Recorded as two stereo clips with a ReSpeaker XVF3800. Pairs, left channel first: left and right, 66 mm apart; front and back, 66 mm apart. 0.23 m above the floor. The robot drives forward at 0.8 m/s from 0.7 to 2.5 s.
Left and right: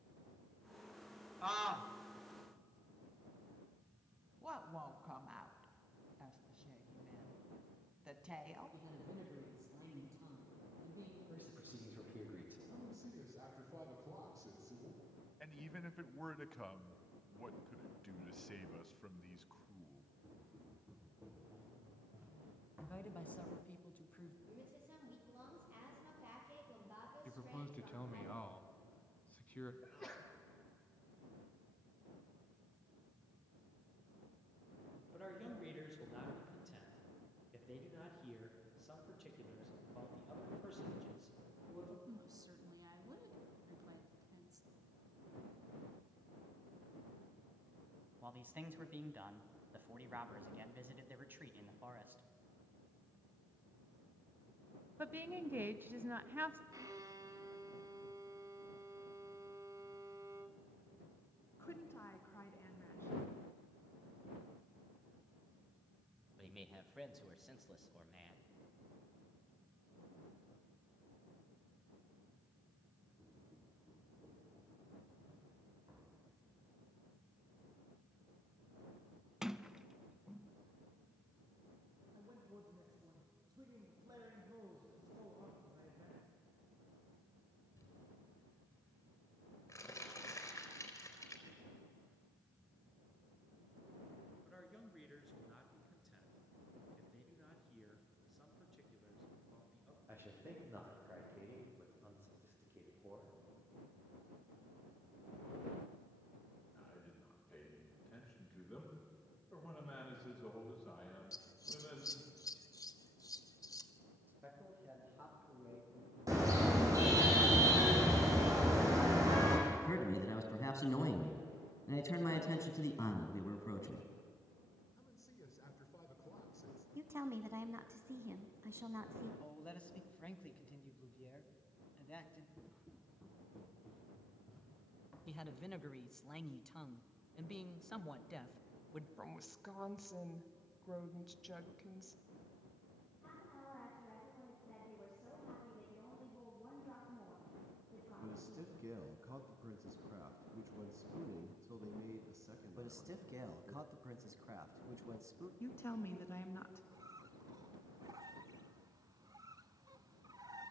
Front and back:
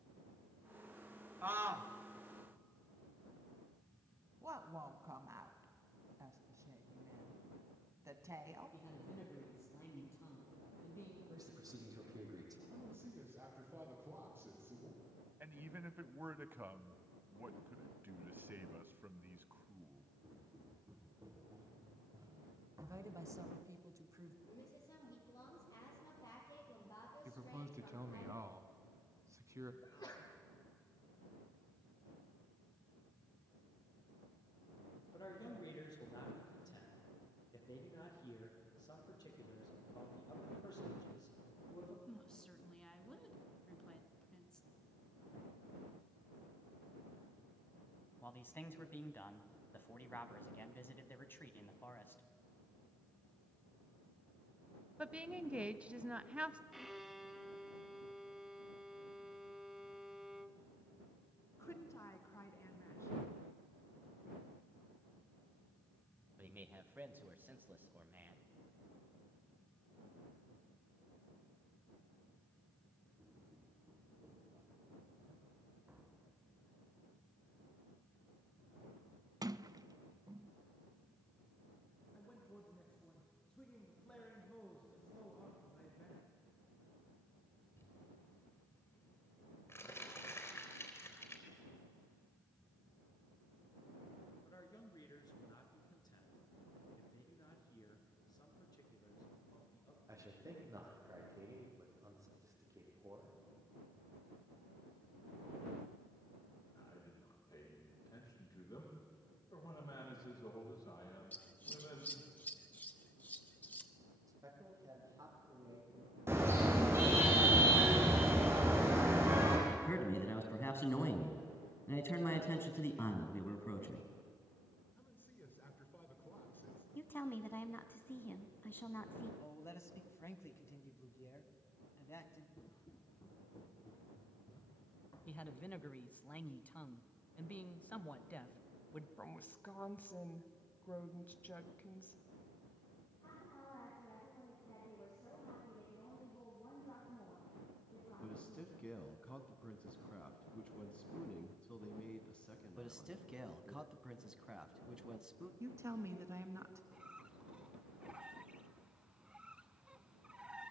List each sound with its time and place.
1.4 s a scream: 160° right, 1.2 m; by 1.9 s 170° right, 1.4 m
4.4 s a woman speaking: 160° right, 1.6 m
8.7 s a man speaking: 50° right, 6.5 m
11.3 s a man speaking: 155° right, 9 m
12.7 s a man speaking: 125° right, 9 m
15.4 s a man speaking: 170° left, 1.2 m
20.2 s footsteps: 145° right, 7.5 m; by 23.5 s 155° right, 5 m
22.8 s a woman speaking: 155° left, 2 m
24.4 s a woman speaking: 30° right, 8.5 m
27.2 s a man speaking: 155° left, 1.9 m
29.8 s a sneeze: 5° left, 4.5 m
35.1 s a man speaking: 5° right, 7 m
42.1 s a woman speaking: 80° right, 2.5 m
48.2 s a man speaking: 45° right, 1.9 m
55.0 s a woman speaking: 120° right, 1.1 m
56.7 s a violin: 95° right, 1.3 m
61.6 s a woman speaking: 40° left, 3 m
66.4 s a man speaking: 170° right, 1.3 m
73.2 s footsteps: 130° right, 6 m; by 76.6 s 115° right, 9.5 m
79.4 s a sliding door: 170° right, 0.6 m
82.1 s a man speaking: 75° right, 4 m
87.8 s crumpling: 45° left, 4 m
94.4 s a man speaking: straight ahead, 4.5 m
100.1 s a man speaking: 145° right, 7.5 m
106.8 s a man speaking: 10° left, 9 m
111.3 s scissors: 65° left, 1.2 m
114.3 s a man speaking: 150° right, 6 m
116.3 s a car horn: 125° right, 7 m
119.7 s a man speaking: 50° left, 4 m
125.0 s a man speaking: 60° left, 3 m
127.0 s a woman speaking: 55° right, 1.5 m
129.4 s a man speaking: 25° left, 1.9 m
132.6 s footsteps: 10° right, 2.5 m; by 135.8 s 5° left, 7 m
135.3 s a man speaking: 15° left, 1.0 m
139.2 s a woman speaking: 5° right, 1.3 m
143.2 s a woman speaking: 10° left, 9 m
148.2 s a man speaking: 70° right, 1.8 m
152.8 s a man speaking: 105° right, 1.9 m
155.6 s a woman speaking: 140° left, 2.5 m
156.9 s a squeak: 105° right, 0.7 m